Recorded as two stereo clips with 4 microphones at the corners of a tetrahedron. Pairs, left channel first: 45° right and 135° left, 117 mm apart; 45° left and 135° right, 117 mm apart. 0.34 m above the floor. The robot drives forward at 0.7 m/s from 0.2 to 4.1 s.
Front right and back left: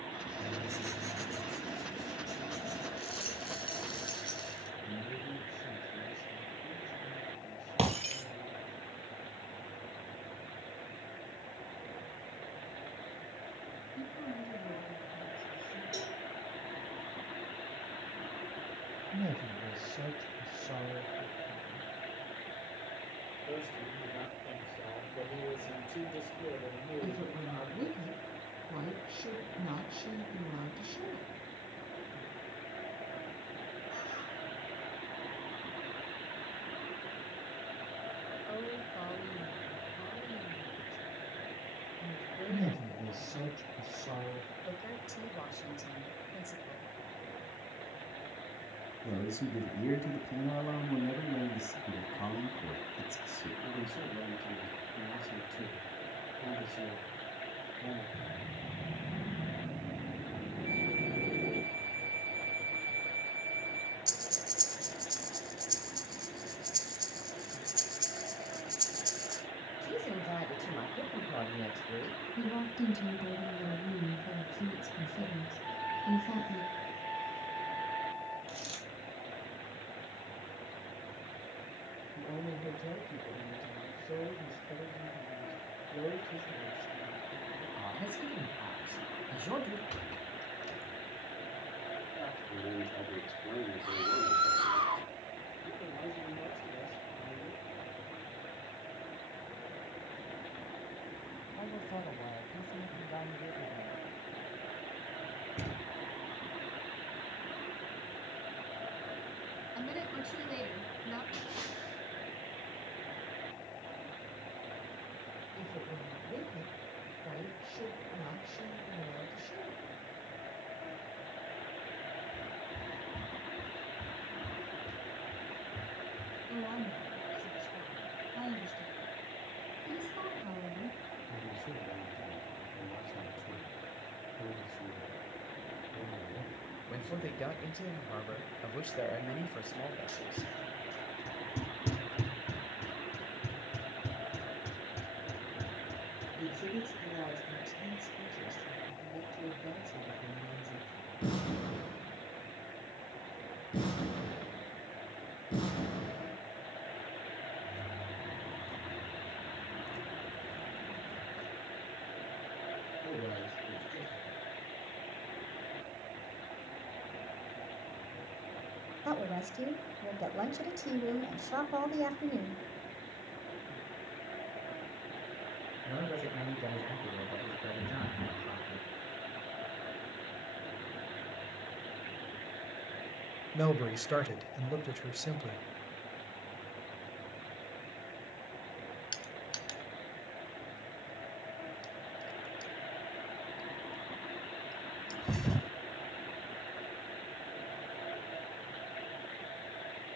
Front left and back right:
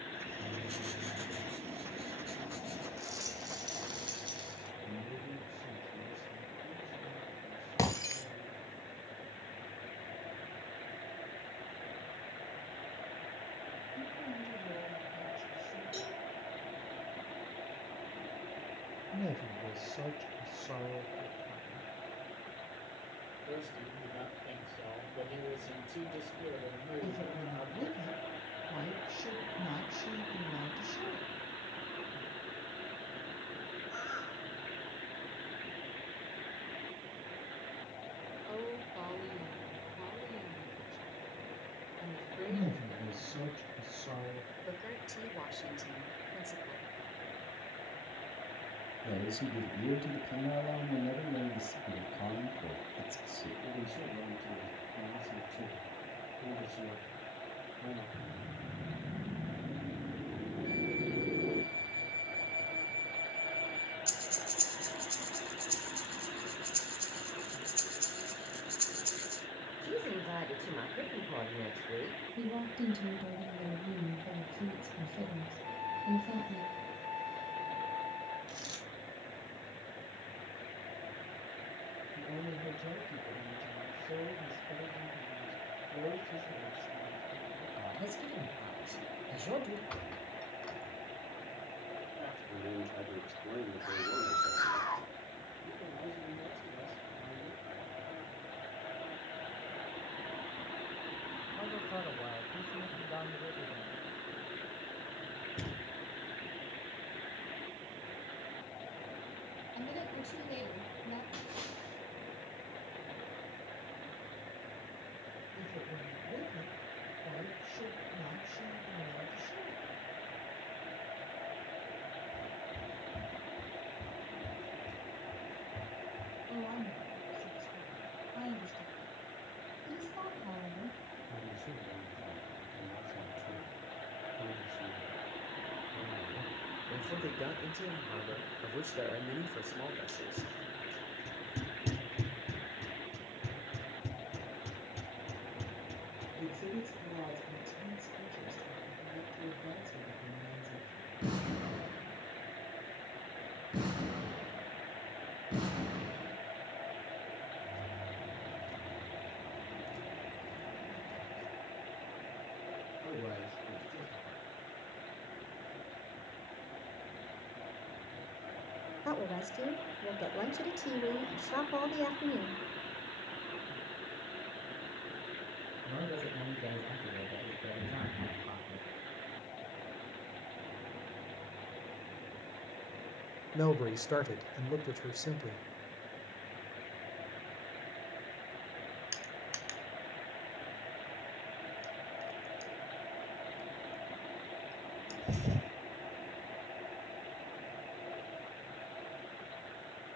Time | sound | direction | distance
0.4 | writing | 155° right | 1.7 m
3.0 | a rattle | 70° right | 2.5 m
4.8 | a man speaking | 125° right | 6.5 m
7.8 | breaking glass | 105° left | 3 m
14.0 | a woman speaking | 10° right | 3 m
15.9 | a cowbell | 165° right | 6.5 m
19.1 | a woman speaking | 135° left | 1.1 m
23.5 | a man speaking | 125° right | 8.5 m
27.0 | a woman speaking | 100° left | 2.5 m
33.9 | a bird | 15° right | 1.7 m
38.5 | a woman speaking | 55° right | 1.2 m
42.5 | a woman speaking | 165° right | 5 m
44.7 | a woman speaking | 40° right | 1.4 m
49.0 | a man speaking | 20° left | 2.0 m
53.6 | a man speaking | 135° right | 7 m
58.1 | a whoosh | 95° right | 0.5 m
60.6 | a flute | 10° right | 2.5 m
64.1 | breathing | 170° right | 1.1 m
69.8 | a woman speaking | 80° right | 1.4 m
72.4 | a woman speaking | 105° right | 1.8 m
75.6 | a trumpet | 125° right | 8 m
78.5 | a dropped coin | 170° left | 4.5 m
82.2 | a woman speaking | 120° right | 8 m
87.8 | a man speaking | 150° right | 2 m
89.9 | a squeak | 35° right | 2.5 m
92.2 | a man speaking | 125° right | 8 m
93.8 | a scream | 100° left | 2 m
95.6 | a man speaking | 130° right | 8 m
101.6 | a man speaking | 30° right | 1.4 m
105.6 | a thud | 130° left | 2.5 m
109.8 | a woman speaking | 55° left | 3 m
111.3 | a splash | straight behind | 5 m
115.6 | a woman speaking | 135° right | 7.5 m
122.3 | footsteps | 145° right | 4 m
126.5 | a woman speaking | 175° right | 4 m
129.9 | a woman speaking | 175° left | 3.5 m
131.3 | a man speaking | 130° right | 8 m
136.9 | a man speaking | 105° right | 1.4 m
140.1 | tape being pulled | 115° right | 7 m
146.3 | a woman speaking | 170° right | 5 m
151.2 | an explosion | 90° right | 4 m
157.6 | keys jangling | 130° left | 2.0 m
163.0 | a man speaking | 25° right | 4 m
169.1 | a woman speaking | 95° left | 1.5 m
175.8 | a man speaking | 165° right | 5 m
177.8 | knocking | 130° right | 3 m
183.5 | a man speaking | 45° left | 0.9 m
189.1 | crushing | 75° right | 1.2 m
195.2 | a thud | 130° right | 0.5 m